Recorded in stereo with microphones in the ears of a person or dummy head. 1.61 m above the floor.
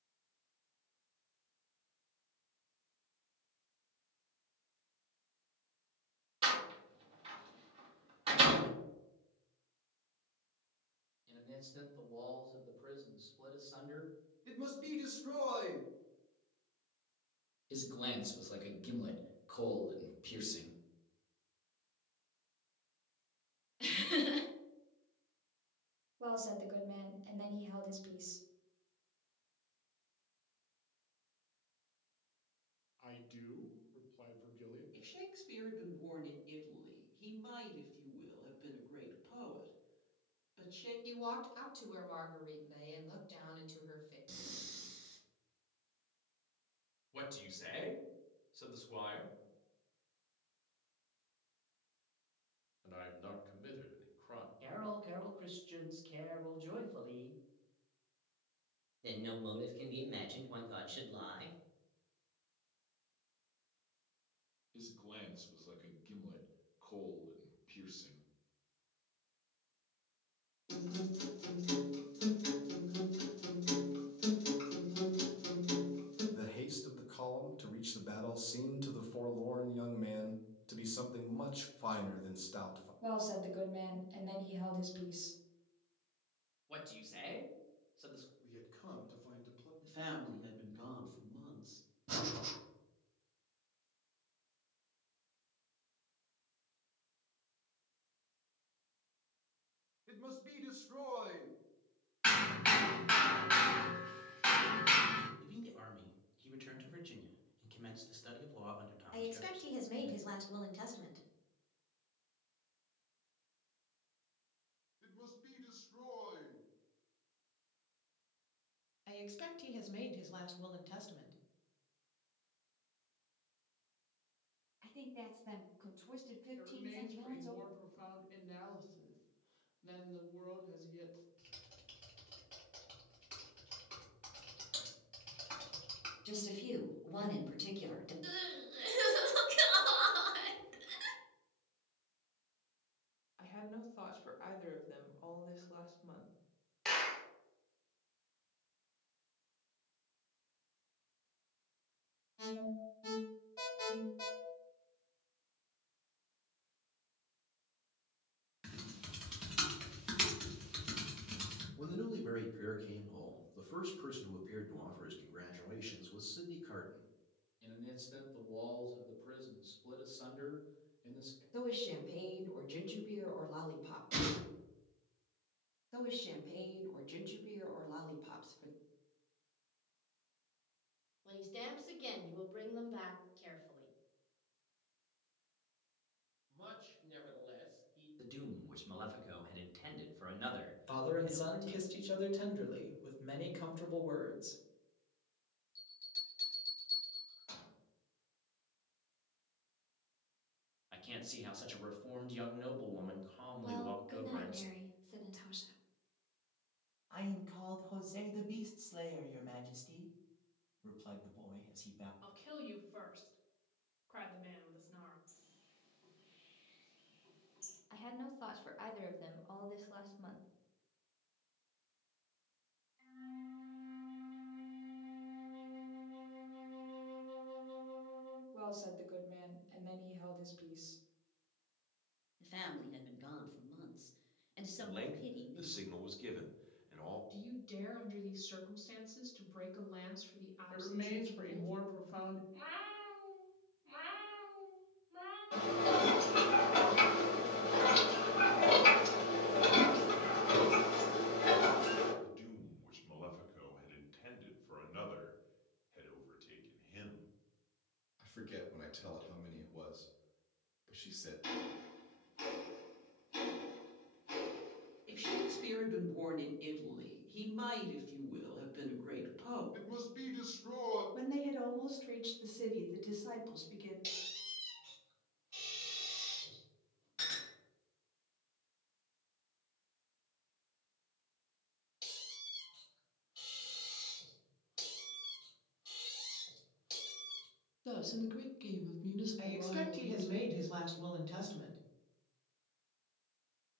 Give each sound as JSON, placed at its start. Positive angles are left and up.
{"t": 6.4, "sound": "a door slam", "side_deg": -30, "distance_m": 0.6}
{"t": 11.3, "sound": "a man speaking", "side_deg": -20, "distance_m": 1.4}
{"t": 14.4, "sound": "a man speaking", "side_deg": -20, "distance_m": 1.2}
{"t": 17.7, "sound": "a man speaking", "side_deg": 45, "distance_m": 1.2}
{"t": 23.8, "sound": "laughter", "side_deg": 5, "distance_m": 0.9}
{"t": 26.2, "sound": "a woman speaking", "side_deg": -65, "distance_m": 0.6}
{"t": 33.0, "sound": "a man speaking", "side_deg": 30, "distance_m": 0.5}
{"t": 34.9, "sound": "a woman speaking", "side_deg": 30, "distance_m": 1.4}
{"t": 41.0, "sound": "a woman speaking", "side_deg": 30, "distance_m": 1.2}
{"t": 44.3, "sound": "breathing", "side_deg": -60, "distance_m": 0.8}
{"t": 47.1, "sound": "a man speaking", "side_deg": 55, "distance_m": 1.4}
{"t": 52.8, "sound": "a man speaking", "side_deg": 65, "distance_m": 0.8}
{"t": 54.6, "sound": "a man speaking", "side_deg": -30, "distance_m": 0.9}
{"t": 59.0, "sound": "a man speaking", "side_deg": -50, "distance_m": 0.6}
{"t": 64.7, "sound": "a man speaking", "side_deg": 10, "distance_m": 0.8}
{"t": 70.7, "sound": "a guitar", "side_deg": 30, "distance_m": 1.2}
{"t": 76.3, "sound": "a man speaking", "side_deg": 25, "distance_m": 0.5}
{"t": 83.0, "sound": "a woman speaking", "side_deg": -5, "distance_m": 1.4}
{"t": 86.7, "sound": "a man speaking", "side_deg": 0, "distance_m": 1.0}
{"t": 88.4, "sound": "a man speaking", "side_deg": 60, "distance_m": 0.6}
{"t": 89.8, "sound": "a woman speaking", "side_deg": -20, "distance_m": 1.2}
{"t": 92.1, "sound": "breathing", "side_deg": -70, "distance_m": 0.7}
{"t": 100.1, "sound": "a man speaking", "side_deg": -15, "distance_m": 0.5}
{"t": 102.2, "sound": "hammering", "side_deg": 5, "distance_m": 0.6}
{"t": 105.4, "sound": "a man speaking", "side_deg": -5, "distance_m": 1.1}
{"t": 109.1, "sound": "a woman speaking", "side_deg": 45, "distance_m": 0.6}
{"t": 115.0, "sound": "a man speaking", "side_deg": 80, "distance_m": 0.9}
{"t": 119.1, "sound": "a woman speaking", "side_deg": 50, "distance_m": 0.6}
{"t": 124.8, "sound": "a woman speaking", "side_deg": -20, "distance_m": 0.6}
{"t": 126.5, "sound": "a woman speaking", "side_deg": 60, "distance_m": 1.3}
{"t": 131.4, "sound": "typing on a keyboard", "side_deg": -5, "distance_m": 1.5}
{"t": 136.2, "sound": "a woman speaking", "side_deg": 45, "distance_m": 1.4}
{"t": 138.2, "sound": "crying", "side_deg": -65, "distance_m": 0.7}
{"t": 143.4, "sound": "a woman speaking", "side_deg": 45, "distance_m": 0.6}
{"t": 146.8, "sound": "a clap", "side_deg": 5, "distance_m": 0.7}
{"t": 152.4, "sound": "an alarm", "side_deg": 25, "distance_m": 1.4}
{"t": 158.6, "sound": "typing on a keyboard", "side_deg": 0, "distance_m": 0.8}
{"t": 161.8, "sound": "a man speaking", "side_deg": 35, "distance_m": 0.7}
{"t": 167.6, "sound": "a man speaking", "side_deg": 50, "distance_m": 1.0}
{"t": 171.5, "sound": "a woman speaking", "side_deg": 60, "distance_m": 1.0}
{"t": 174.1, "sound": "a whoosh", "side_deg": -40, "distance_m": 0.8}
{"t": 175.9, "sound": "a woman speaking", "side_deg": 20, "distance_m": 0.7}
{"t": 181.2, "sound": "a woman speaking", "side_deg": 40, "distance_m": 1.1}
{"t": 186.5, "sound": "a man speaking", "side_deg": -45, "distance_m": 0.9}
{"t": 188.2, "sound": "a man speaking", "side_deg": -20, "distance_m": 0.7}
{"t": 190.9, "sound": "a man speaking", "side_deg": 55, "distance_m": 0.8}
{"t": 195.8, "sound": "a bell", "side_deg": 20, "distance_m": 1.2}
{"t": 200.9, "sound": "a man speaking", "side_deg": -5, "distance_m": 0.8}
{"t": 203.6, "sound": "a woman speaking", "side_deg": 40, "distance_m": 1.2}
{"t": 207.1, "sound": "a man speaking", "side_deg": 15, "distance_m": 0.6}
{"t": 212.2, "sound": "a woman speaking", "side_deg": 15, "distance_m": 1.2}
{"t": 215.3, "sound": "a bird", "side_deg": 40, "distance_m": 1.3}
{"t": 217.9, "sound": "a woman speaking", "side_deg": 25, "distance_m": 0.5}
{"t": 223.0, "sound": "a flute", "side_deg": -20, "distance_m": 1.0}
{"t": 228.5, "sound": "a woman speaking", "side_deg": -70, "distance_m": 0.6}
{"t": 232.4, "sound": "a woman speaking", "side_deg": 50, "distance_m": 0.6}
{"t": 234.8, "sound": "a man speaking", "side_deg": -5, "distance_m": 0.6}
{"t": 237.3, "sound": "a woman speaking", "side_deg": 25, "distance_m": 1.0}
{"t": 240.7, "sound": "a woman speaking", "side_deg": 30, "distance_m": 0.7}
{"t": 242.5, "sound": "a cat meowing", "side_deg": -15, "distance_m": 1.6}
{"t": 245.5, "sound": "dishes clattering", "side_deg": 40, "distance_m": 1.1}
{"t": 252.2, "sound": "a man speaking", "side_deg": 60, "distance_m": 1.1}
{"t": 258.2, "sound": "a man speaking", "side_deg": 50, "distance_m": 1.5}
{"t": 261.4, "sound": "ticking", "side_deg": 55, "distance_m": 1.3}
{"t": 265.1, "sound": "a woman speaking", "side_deg": -10, "distance_m": 1.1}
{"t": 269.7, "sound": "a man speaking", "side_deg": 45, "distance_m": 1.1}
{"t": 271.1, "sound": "a woman speaking", "side_deg": 30, "distance_m": 1.3}
{"t": 274.0, "sound": "a squeak", "side_deg": -15, "distance_m": 1.3}
{"t": 277.2, "sound": "a clink", "side_deg": 45, "distance_m": 1.6}
{"t": 282.0, "sound": "a squeak", "side_deg": 25, "distance_m": 1.4}
{"t": 287.9, "sound": "a woman speaking", "side_deg": 55, "distance_m": 0.7}
{"t": 289.4, "sound": "a woman speaking", "side_deg": -25, "distance_m": 1.3}